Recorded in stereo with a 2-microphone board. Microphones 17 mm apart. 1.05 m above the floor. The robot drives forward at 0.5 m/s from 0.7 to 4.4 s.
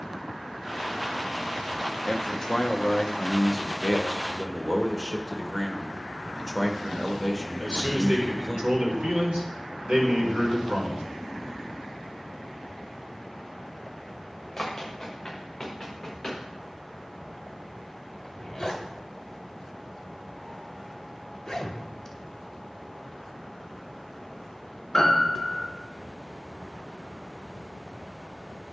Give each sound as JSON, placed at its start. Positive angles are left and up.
{"t": 2.0, "sound": "a man speaking", "side_deg": 40, "distance_m": 0.9}
{"t": 7.6, "sound": "a man speaking", "side_deg": -80, "distance_m": 3.5}
{"t": 14.6, "sound": "running footsteps", "side_deg": 15, "distance_m": 5.0}
{"t": 18.2, "sound": "a zipper", "side_deg": 25, "distance_m": 2.0}
{"t": 24.9, "sound": "a piano", "side_deg": 35, "distance_m": 3.5}